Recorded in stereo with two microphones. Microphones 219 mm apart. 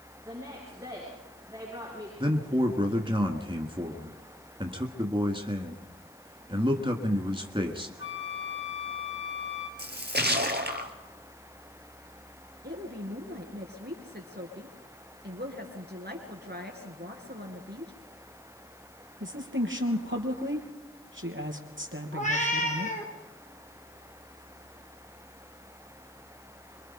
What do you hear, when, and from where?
0.2 s a woman speaking: 10° right (ahead or behind), 9 m
2.2 s a man speaking: 25° right (ahead or behind), 1.4 m
8.0 s a flute: 65° left (ahead or behind), 4 m
9.8 s a splash: 50° right (ahead or behind), 1.7 m
12.6 s a woman speaking: 50° right (ahead or behind), 2.5 m
19.2 s a woman speaking: 60° right (ahead or behind), 3 m
22.1 s a cat meowing: 35° left (ahead or behind), 4.5 m